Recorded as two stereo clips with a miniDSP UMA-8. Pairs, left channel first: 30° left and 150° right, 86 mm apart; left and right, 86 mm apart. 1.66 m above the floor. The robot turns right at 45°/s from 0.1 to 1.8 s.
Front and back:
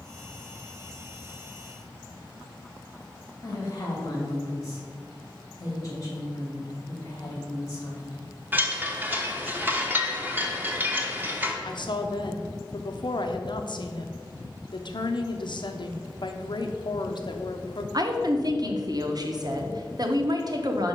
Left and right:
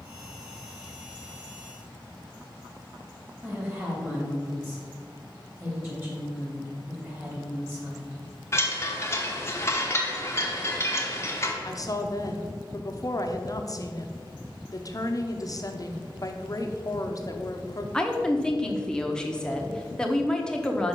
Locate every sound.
3.4 s a woman speaking: 25° right, 3 m
8.5 s a chime: 145° left, 1.0 m
11.6 s a woman speaking: 45° left, 0.7 m
17.9 s a woman speaking: 170° left, 1.0 m